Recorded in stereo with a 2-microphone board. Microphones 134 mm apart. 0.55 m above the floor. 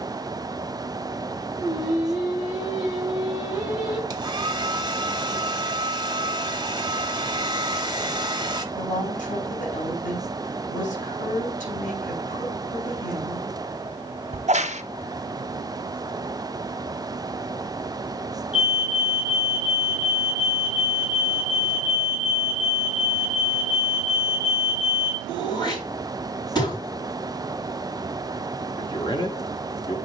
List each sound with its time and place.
1.6 s singing: 55° left (ahead or behind), 5.5 m
4.1 s a hair dryer: 30° right (ahead or behind), 0.7 m
8.8 s a woman speaking: 75° left (ahead or behind), 4 m
14.3 s a crack: 60° right (ahead or behind), 0.7 m
18.5 s a fire alarm: 10° right (ahead or behind), 1.9 m
25.3 s throat clearing: 35° left (ahead or behind), 3 m
28.8 s a man speaking: 35° left (ahead or behind), 1.1 m